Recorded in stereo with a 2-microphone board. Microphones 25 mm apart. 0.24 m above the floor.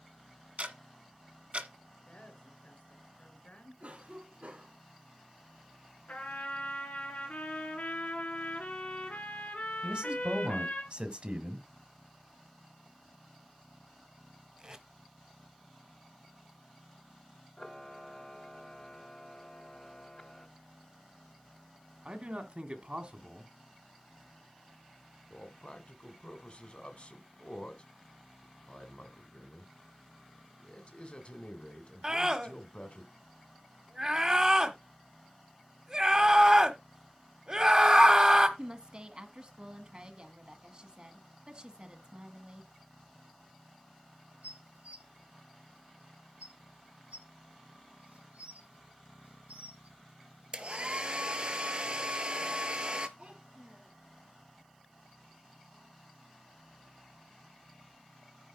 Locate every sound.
0.6 s ticking: 60° right (ahead or behind), 1.3 m
2.0 s a woman speaking: 65° left (ahead or behind), 4 m
3.8 s a cough: 60° right (ahead or behind), 2.5 m
6.1 s a trumpet: 85° left, 4 m
9.8 s a man speaking: 45° right (ahead or behind), 1.6 m
14.6 s tape being pulled: 30° right (ahead or behind), 1.1 m
17.6 s a camera shutter: 25° left (ahead or behind), 1.3 m
22.1 s a man speaking: 50° right (ahead or behind), 1.8 m
25.3 s a man speaking: 50° left (ahead or behind), 1.6 m
32.0 s a scream: 30° right (ahead or behind), 1.2 m
38.6 s a woman speaking: 40° right (ahead or behind), 1.6 m
44.4 s dishes clattering: 75° right (ahead or behind), 3 m
50.5 s a hair dryer: 45° right (ahead or behind), 0.9 m
53.2 s a child speaking: 55° right (ahead or behind), 3 m